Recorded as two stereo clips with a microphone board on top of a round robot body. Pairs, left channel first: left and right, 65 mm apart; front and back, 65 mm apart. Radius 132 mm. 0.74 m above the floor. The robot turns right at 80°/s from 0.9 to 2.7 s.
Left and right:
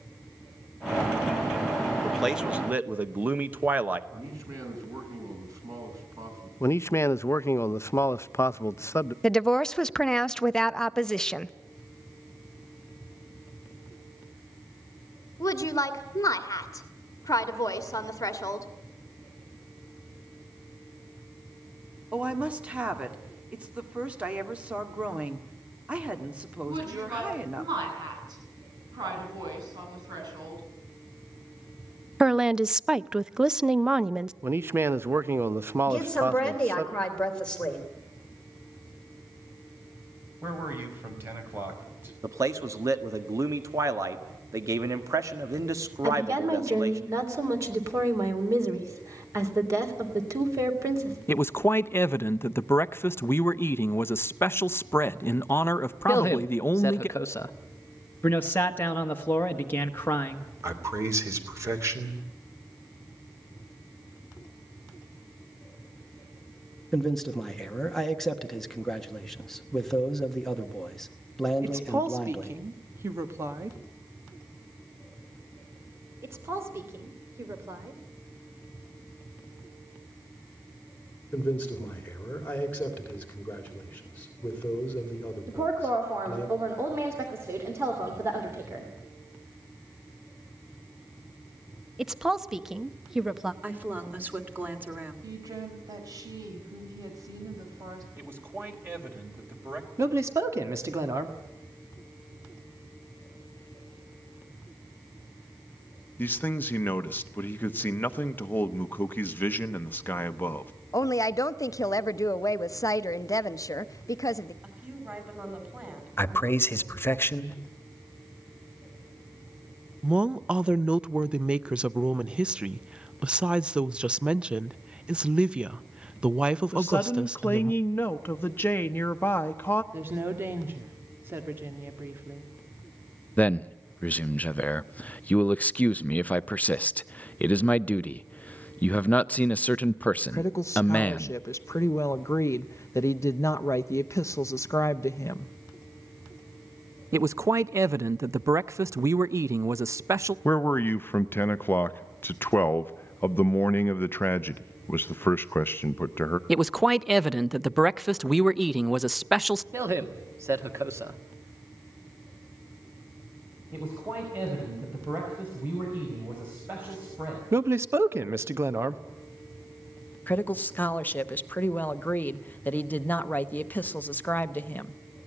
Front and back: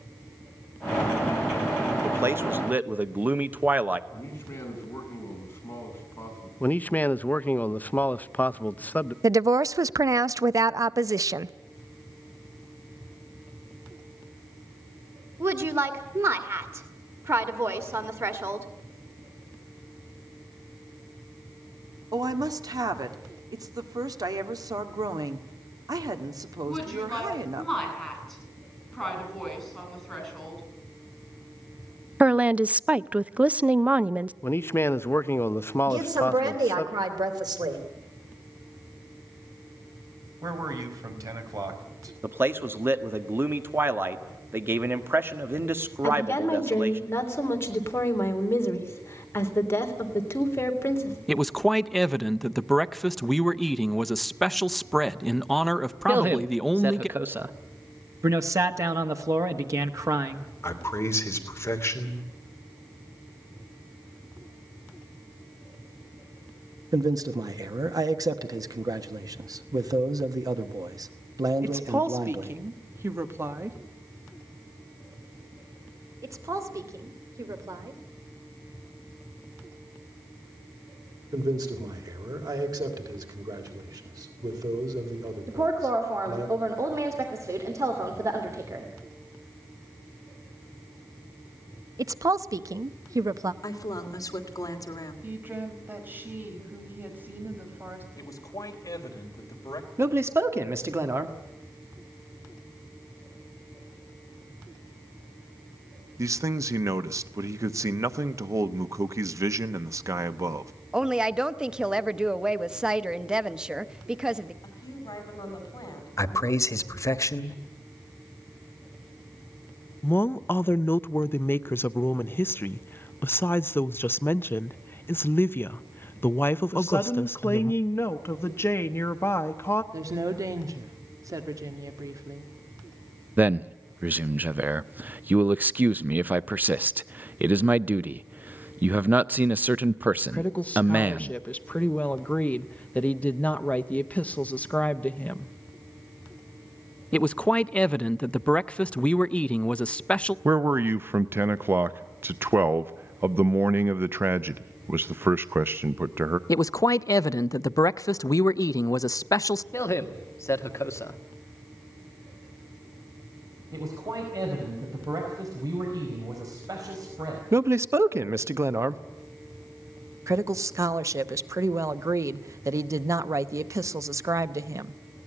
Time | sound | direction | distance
2.0 | a man speaking | 175° left | 1.3 m
4.1 | a man speaking | 55° right | 6.5 m
6.6 | a man speaking | 55° left | 0.6 m
9.2 | a woman speaking | 170° left | 0.6 m
15.4 | a woman speaking | 130° left | 1.8 m
22.1 | a woman speaking | 160° right | 1.8 m
26.7 | a woman speaking | 85° right | 9.5 m
32.2 | a woman speaking | 150° right | 0.5 m
34.4 | a man speaking | 45° right | 0.9 m
35.9 | a woman speaking | 165° left | 3 m
40.4 | a man speaking | 150° right | 4.5 m
42.2 | a man speaking | 130° right | 1.6 m
46.0 | a woman speaking | 50° right | 3.5 m
51.3 | a man speaking | 85° left | 0.7 m
56.1 | a man speaking | 130° left | 1.0 m
58.2 | a man speaking | 145° left | 1.3 m
60.6 | a man speaking | 50° right | 3 m
66.9 | a man speaking | 175° left | 1.3 m
71.6 | a woman speaking | 135° right | 2.0 m
76.2 | a woman speaking | 145° right | 3 m
81.3 | a man speaking | 155° left | 3.5 m
85.5 | a woman speaking | 140° right | 2.5 m
92.0 | a woman speaking | 170° right | 1.0 m
93.6 | a woman speaking | 25° right | 3 m
95.2 | a woman speaking | 120° right | 5 m
98.2 | a man speaking | 35° right | 3.5 m
100.0 | a man speaking | 135° right | 1.8 m
106.2 | a man speaking | 150° left | 1.0 m
110.9 | a woman speaking | 105° left | 0.9 m
114.6 | a woman speaking | 25° right | 6.5 m
116.2 | a man speaking | 35° left | 1.2 m
120.0 | a woman speaking | 25° right | 0.7 m
126.7 | a woman speaking | 35° left | 0.9 m
129.9 | a woman speaking | 150° right | 1.6 m
133.4 | a man speaking | 140° left | 0.5 m
140.3 | a woman speaking | 60° left | 0.6 m
147.1 | a man speaking | 70° right | 0.5 m
150.4 | a man speaking | 135° left | 0.6 m
156.5 | a man speaking | straight ahead | 0.6 m
159.7 | a man speaking | 45° right | 1.7 m
163.7 | a man speaking | 155° right | 4.5 m
167.5 | a man speaking | 135° right | 0.9 m
170.3 | a woman speaking | 150° left | 0.9 m